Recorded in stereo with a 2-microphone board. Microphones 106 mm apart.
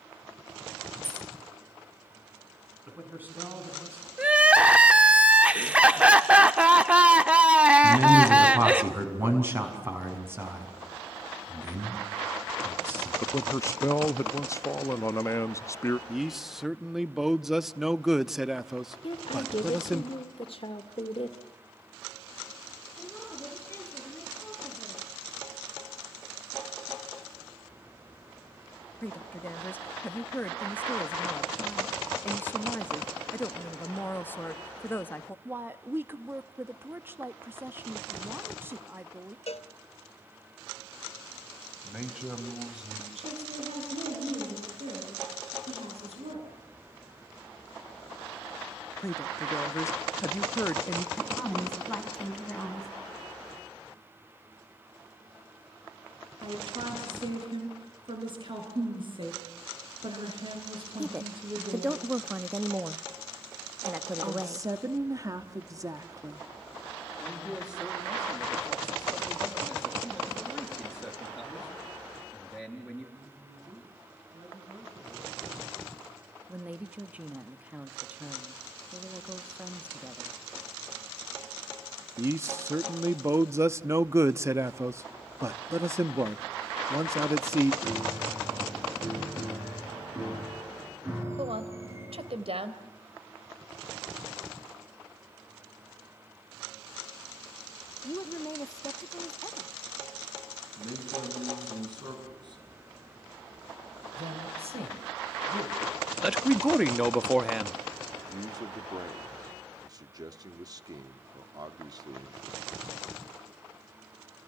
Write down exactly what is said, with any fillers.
With her spell that was... Members of the posse heard one shot fired inside. And then... But with her spell had once fallen on a man's spirit... He certainly bodes us no good, said Athos. But let us in... The child pleaded. Doctor Danvers, have you heard any stories about any surmises? I don't mean of a moral sort, for those I hope. Why, we could work with a torchlight procession if we wanted to, I believe. Nature moves. Pray, Doctor Danvers, have you heard any comments of light into her eyes? I will try to save him for Miss Calhoun's sake, but her hand was pointing to the door. But don't work on it anymore. And I put it away. Seven and a half exactly. And you are so And then when you... When Lady Georgina and the Count returned, they were like old friends together. He certainly bodes us no good, said Athos. But let us embark. Once out at sea... Go on, check them down. You would remain as skeptical as ever. Nature moves in circles. Then let's see. Let Grigori know beforehand. Views of the brain, suggesting the scheme, are obviously...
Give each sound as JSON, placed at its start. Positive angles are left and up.
{"t": 1.0, "sound": "keys jangling", "side_deg": 20, "distance_m": 2.5}
{"t": 2.9, "sound": "a man speaking", "side_deg": -15, "distance_m": 7.5}
{"t": 4.2, "sound": "crying", "side_deg": -10, "distance_m": 0.9}
{"t": 7.8, "sound": "a man speaking", "side_deg": -20, "distance_m": 6.0}
{"t": 13.2, "sound": "a man speaking", "side_deg": 30, "distance_m": 0.5}
{"t": 16.1, "sound": "a man speaking", "side_deg": -5, "distance_m": 0.8}
{"t": 19.0, "sound": "a woman speaking", "side_deg": 60, "distance_m": 2.0}
{"t": 23.0, "sound": "a woman speaking", "side_deg": 25, "distance_m": 10.0}
{"t": 29.0, "sound": "a woman speaking", "side_deg": 20, "distance_m": 1.1}
{"t": 35.5, "sound": "a woman speaking", "side_deg": -20, "distance_m": 1.0}
{"t": 39.5, "sound": "a cowbell", "side_deg": 75, "distance_m": 0.9}
{"t": 41.8, "sound": "a man speaking", "side_deg": -10, "distance_m": 4.0}
{"t": 43.1, "sound": "a woman speaking", "side_deg": -85, "distance_m": 10.0}
{"t": 49.0, "sound": "a woman speaking", "side_deg": 25, "distance_m": 0.8}
{"t": 51.2, "sound": "a woman speaking", "side_deg": 5, "distance_m": 7.5}
{"t": 56.4, "sound": "a woman speaking", "side_deg": -55, "distance_m": 8.0}
{"t": 61.0, "sound": "a woman speaking", "side_deg": -15, "distance_m": 0.9}
{"t": 64.2, "sound": "a woman speaking", "side_deg": -35, "distance_m": 1.4}
{"t": 67.2, "sound": "a man speaking", "side_deg": -5, "distance_m": 8.5}
{"t": 73.2, "sound": "a man speaking", "side_deg": -35, "distance_m": 10.0}
{"t": 76.5, "sound": "a woman speaking", "side_deg": -15, "distance_m": 1.2}
{"t": 82.2, "sound": "a man speaking", "side_deg": -25, "distance_m": 0.8}
{"t": 87.8, "sound": "a piano", "side_deg": -25, "distance_m": 7.0}
{"t": 91.4, "sound": "a woman speaking", "side_deg": -70, "distance_m": 2.5}
{"t": 98.0, "sound": "a woman speaking", "side_deg": 30, "distance_m": 0.9}
{"t": 100.8, "sound": "a man speaking", "side_deg": -45, "distance_m": 9.5}
{"t": 104.2, "sound": "a man speaking", "side_deg": -70, "distance_m": 4.0}
{"t": 106.2, "sound": "a man speaking", "side_deg": -5, "distance_m": 0.8}
{"t": 108.2, "sound": "a man speaking", "side_deg": -40, "distance_m": 1.4}